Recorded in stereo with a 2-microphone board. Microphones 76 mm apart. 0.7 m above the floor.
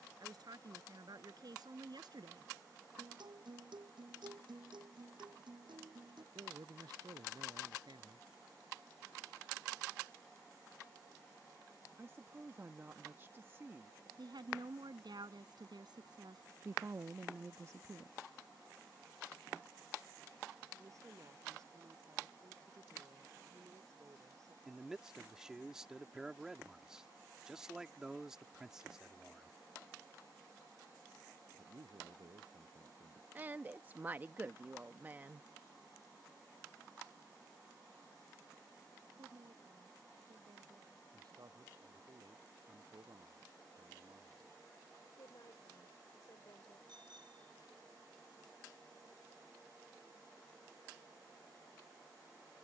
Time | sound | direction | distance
0.2 | a woman speaking | 60° right (ahead or behind) | ?
3.0 | a guitar | 90° right | ?
6.3 | a man speaking | 75° right (ahead or behind) | ?
12.0 | a woman speaking | 30° right (ahead or behind) | ?
14.2 | a woman speaking | 70° right (ahead or behind) | ?
16.6 | a woman speaking | 40° right (ahead or behind) | ?
20.8 | a woman speaking | 45° right (ahead or behind) | ?
24.6 | a man speaking | 10° right (ahead or behind) | ?
31.5 | a man speaking | 85° right | ?
33.4 | a woman speaking | 25° right (ahead or behind) | ?
39.2 | a woman speaking | 85° right | ?
41.1 | a man speaking | 60° right (ahead or behind) | ?
45.2 | a woman speaking | 60° left (ahead or behind) | ?
46.9 | a bicycle bell | 75° right (ahead or behind) | ?